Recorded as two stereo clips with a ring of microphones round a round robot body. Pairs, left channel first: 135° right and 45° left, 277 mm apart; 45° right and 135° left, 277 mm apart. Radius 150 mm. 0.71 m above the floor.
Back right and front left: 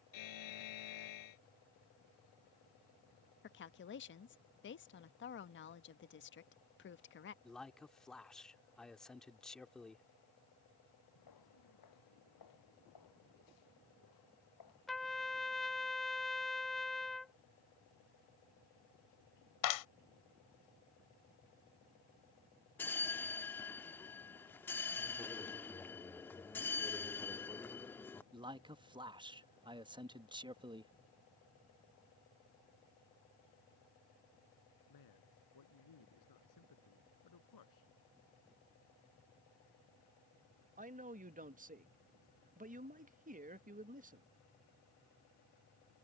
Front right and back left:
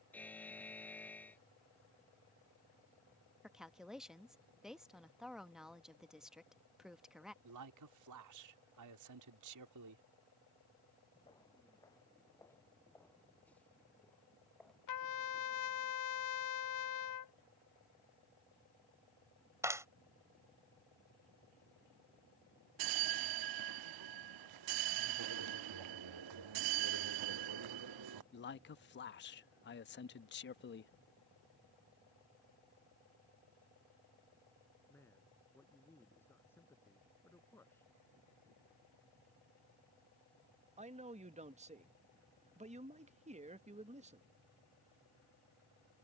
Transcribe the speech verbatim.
For calculations, based on a thorough knowledge of the district, proved correct. Like a flash, I assented cheerfully. Like a flash, I assented cheerfully. Man, what you need is not sympathy, but a push. I know you don't see, but you might hear if you would listen.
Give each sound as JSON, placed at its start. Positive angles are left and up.
{"t": 0.1, "sound": "a buzzer", "azimuth_deg": -130}
{"t": 3.4, "sound": "a woman speaking", "azimuth_deg": -140}
{"t": 7.4, "sound": "a man speaking", "azimuth_deg": 135}
{"t": 11.2, "sound": "footsteps", "azimuth_deg": -120}
{"t": 14.9, "sound": "a trumpet", "azimuth_deg": -45}
{"t": 19.6, "sound": "a clap", "azimuth_deg": -145}
{"t": 22.8, "sound": "a bell", "azimuth_deg": 140}
{"t": 28.3, "sound": "a man speaking", "azimuth_deg": -20}
{"t": 34.9, "sound": "a man speaking", "azimuth_deg": -125}
{"t": 40.8, "sound": "a man speaking", "azimuth_deg": 85}